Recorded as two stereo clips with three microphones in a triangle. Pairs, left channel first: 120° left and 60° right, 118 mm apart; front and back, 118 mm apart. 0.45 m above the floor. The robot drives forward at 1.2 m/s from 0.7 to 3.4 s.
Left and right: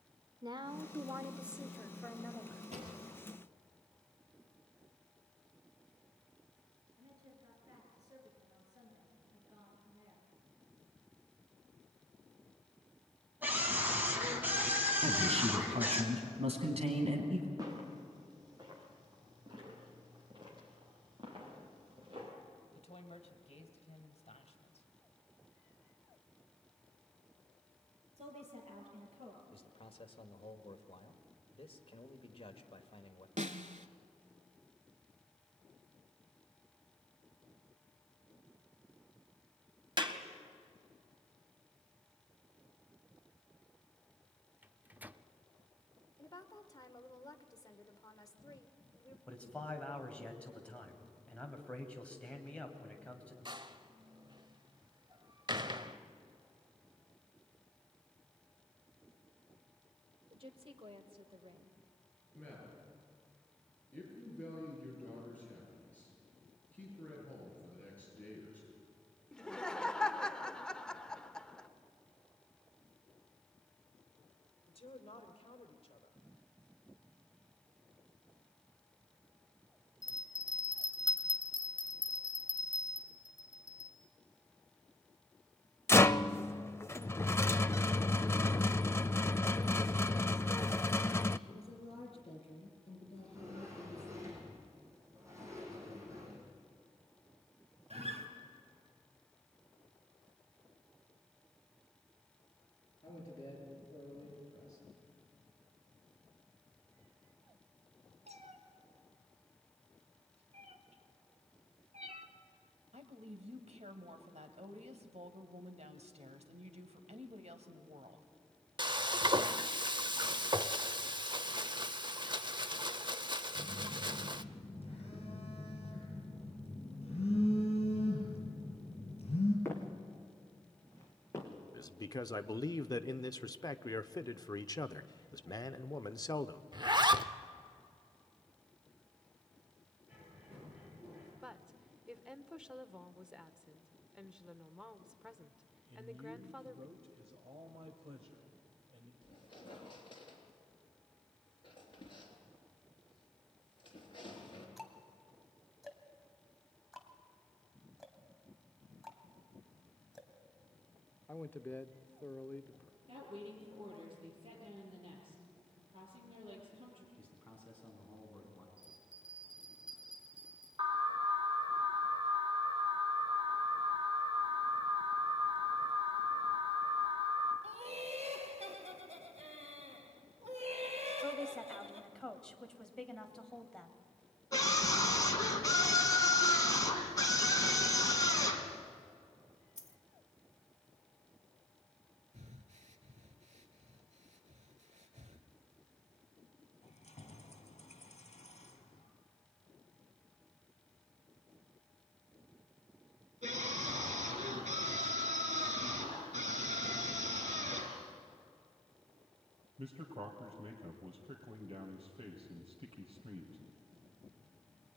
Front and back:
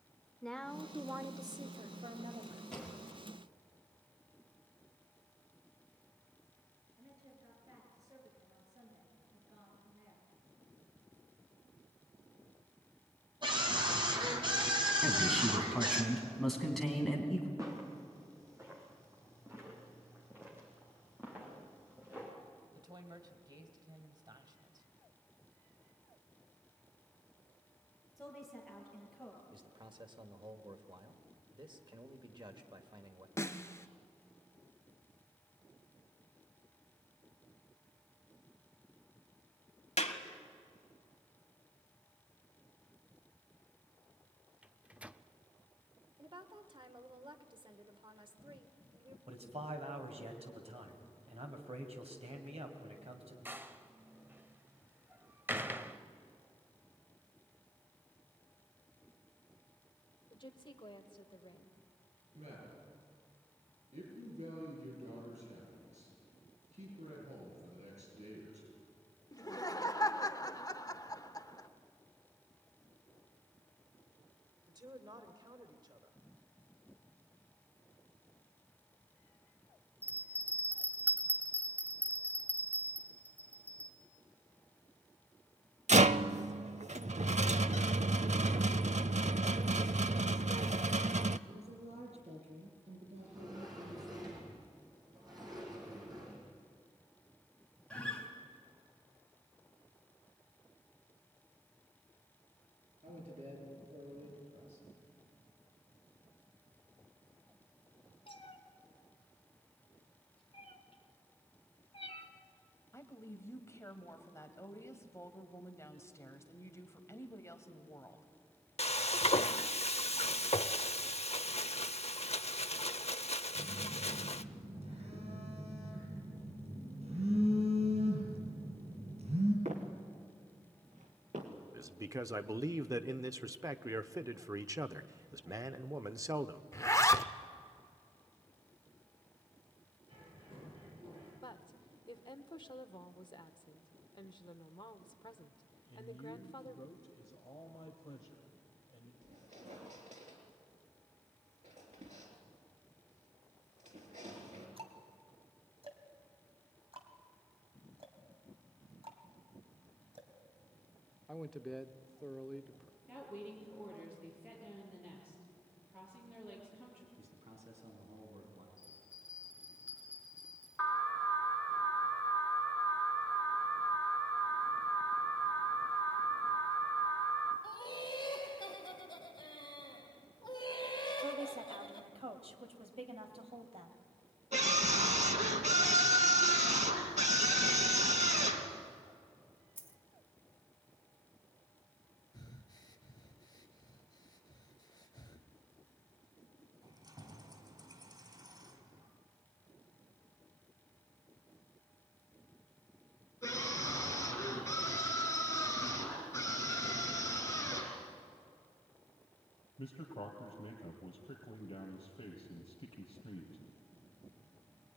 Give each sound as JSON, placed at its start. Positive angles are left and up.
{"t": 0.4, "sound": "a woman speaking", "azimuth_deg": -80, "distance_m": 1.1}
{"t": 2.7, "sound": "a pop", "azimuth_deg": -85, "distance_m": 6.0}
{"t": 7.0, "sound": "a woman speaking", "azimuth_deg": -120, "distance_m": 8.0}
{"t": 13.4, "sound": "a scream", "azimuth_deg": -135, "distance_m": 4.5}
{"t": 15.0, "sound": "a man speaking", "azimuth_deg": -90, "distance_m": 3.0}
{"t": 17.6, "sound": "footsteps", "azimuth_deg": -120, "distance_m": 6.5}
{"t": 22.8, "sound": "a woman speaking", "azimuth_deg": 130, "distance_m": 2.5}
{"t": 28.2, "sound": "a woman speaking", "azimuth_deg": -90, "distance_m": 7.5}
{"t": 29.5, "sound": "a man speaking", "azimuth_deg": 140, "distance_m": 1.8}
{"t": 33.4, "sound": "a snare drum", "azimuth_deg": -65, "distance_m": 1.0}
{"t": 40.0, "sound": "a clap", "azimuth_deg": -15, "distance_m": 1.9}
{"t": 44.6, "sound": "a microwave", "azimuth_deg": -115, "distance_m": 0.6}
{"t": 46.2, "sound": "a woman speaking", "azimuth_deg": 165, "distance_m": 1.7}
{"t": 49.3, "sound": "a man speaking", "azimuth_deg": -160, "distance_m": 3.0}
{"t": 53.5, "sound": "a door slam", "azimuth_deg": -110, "distance_m": 1.1}
{"t": 60.3, "sound": "a woman speaking", "azimuth_deg": -35, "distance_m": 2.0}
{"t": 62.4, "sound": "a man speaking", "azimuth_deg": -165, "distance_m": 8.0}
{"t": 69.3, "sound": "laughter", "azimuth_deg": 40, "distance_m": 1.2}
{"t": 74.7, "sound": "a woman speaking", "azimuth_deg": 135, "distance_m": 2.0}
{"t": 80.0, "sound": "a bell", "azimuth_deg": -70, "distance_m": 1.8}
{"t": 85.9, "sound": "a rattle", "azimuth_deg": -170, "distance_m": 0.6}
{"t": 91.5, "sound": "a woman speaking", "azimuth_deg": 160, "distance_m": 7.5}
{"t": 93.1, "sound": "a sliding door", "azimuth_deg": -125, "distance_m": 5.0}
{"t": 97.9, "sound": "a guitar", "azimuth_deg": -80, "distance_m": 3.5}
{"t": 103.0, "sound": "a man speaking", "azimuth_deg": 180, "distance_m": 9.5}
{"t": 108.3, "sound": "a cat meowing", "azimuth_deg": -40, "distance_m": 2.0}
{"t": 112.9, "sound": "a woman speaking", "azimuth_deg": -65, "distance_m": 2.5}
{"t": 118.8, "sound": "frying", "azimuth_deg": -15, "distance_m": 0.7}
{"t": 123.5, "sound": "a phone buzzing", "azimuth_deg": 155, "distance_m": 5.5}
{"t": 129.7, "sound": "footsteps", "azimuth_deg": -170, "distance_m": 3.5}
{"t": 131.7, "sound": "a man speaking", "azimuth_deg": 145, "distance_m": 0.8}
{"t": 136.7, "sound": "a zipper", "azimuth_deg": -45, "distance_m": 0.7}
{"t": 140.1, "sound": "a bird", "azimuth_deg": -135, "distance_m": 10.0}
{"t": 141.4, "sound": "a woman speaking", "azimuth_deg": 20, "distance_m": 1.1}
{"t": 145.9, "sound": "a man speaking", "azimuth_deg": -45, "distance_m": 1.9}
{"t": 149.2, "sound": "a squeak", "azimuth_deg": 170, "distance_m": 3.5}
{"t": 154.8, "sound": "ticking", "azimuth_deg": -150, "distance_m": 2.5}
{"t": 161.3, "sound": "a man speaking", "azimuth_deg": 85, "distance_m": 0.7}
{"t": 163.0, "sound": "a woman speaking", "azimuth_deg": -100, "distance_m": 8.5}
{"t": 167.2, "sound": "a man speaking", "azimuth_deg": -160, "distance_m": 4.5}
{"t": 168.8, "sound": "a bell", "azimuth_deg": -100, "distance_m": 5.5}
{"t": 170.8, "sound": "an alarm", "azimuth_deg": -80, "distance_m": 2.0}
{"t": 177.6, "sound": "laughter", "azimuth_deg": -50, "distance_m": 3.0}
{"t": 181.2, "sound": "a woman speaking", "azimuth_deg": -155, "distance_m": 2.5}
{"t": 184.5, "sound": "a scream", "azimuth_deg": 180, "distance_m": 4.0}
{"t": 189.8, "sound": "a dropped coin", "azimuth_deg": 110, "distance_m": 1.0}
{"t": 192.3, "sound": "breathing", "azimuth_deg": -50, "distance_m": 1.1}
{"t": 196.8, "sound": "keys jangling", "azimuth_deg": 130, "distance_m": 2.5}
{"t": 203.4, "sound": "a scream", "azimuth_deg": -70, "distance_m": 6.0}
{"t": 209.8, "sound": "a man speaking", "azimuth_deg": -40, "distance_m": 2.5}